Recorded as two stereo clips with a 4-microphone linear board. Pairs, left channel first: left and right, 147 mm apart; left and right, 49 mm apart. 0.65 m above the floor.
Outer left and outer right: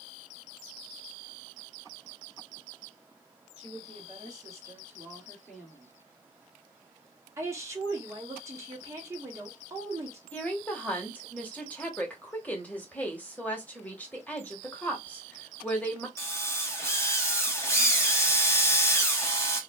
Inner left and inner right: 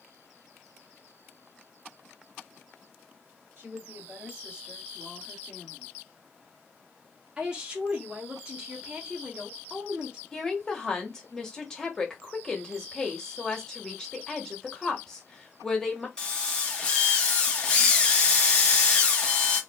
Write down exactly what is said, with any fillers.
She would be a better sister to all her family. I assure you I looked into your pantry window only. Hearing the hunt, Mister Tebrick quickened his pace so as to reach the edge of the copse, where they must...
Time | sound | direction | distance
3.6 | a woman speaking | 40° right (ahead or behind) | 1.1 m
7.4 | a woman speaking | 20° right (ahead or behind) | 1.0 m
10.3 | a woman speaking | 10° left (ahead or behind) | 0.8 m
16.2 | a drill | 15° left (ahead or behind) | 0.6 m